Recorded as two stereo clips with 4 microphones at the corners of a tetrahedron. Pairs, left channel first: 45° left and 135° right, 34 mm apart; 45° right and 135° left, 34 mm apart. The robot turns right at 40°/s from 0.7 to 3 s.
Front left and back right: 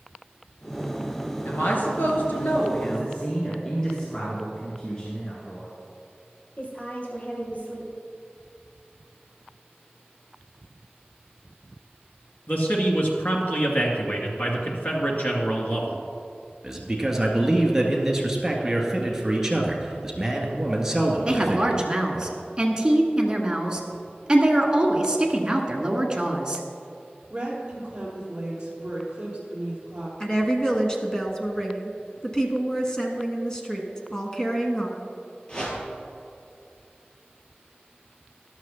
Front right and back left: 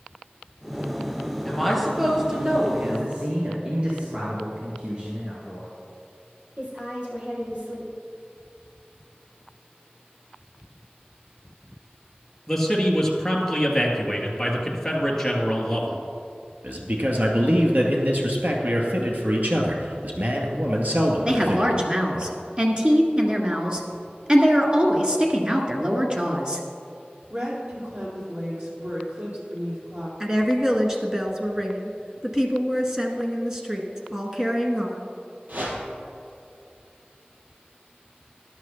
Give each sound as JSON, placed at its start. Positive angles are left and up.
{"t": 1.4, "sound": "a woman speaking", "azimuth_deg": 35, "distance_m": 2.0}
{"t": 2.9, "sound": "a man speaking", "azimuth_deg": 95, "distance_m": 2.5}
{"t": 6.6, "sound": "a woman speaking", "azimuth_deg": 90, "distance_m": 4.0}
{"t": 12.5, "sound": "a man speaking", "azimuth_deg": 35, "distance_m": 2.0}
{"t": 16.6, "sound": "a man speaking", "azimuth_deg": 150, "distance_m": 2.0}
{"t": 21.2, "sound": "a woman speaking", "azimuth_deg": 170, "distance_m": 1.6}
{"t": 27.3, "sound": "a woman speaking", "azimuth_deg": 165, "distance_m": 4.0}
{"t": 30.2, "sound": "a woman speaking", "azimuth_deg": 85, "distance_m": 1.4}
{"t": 35.5, "sound": "a whoosh", "azimuth_deg": 110, "distance_m": 3.0}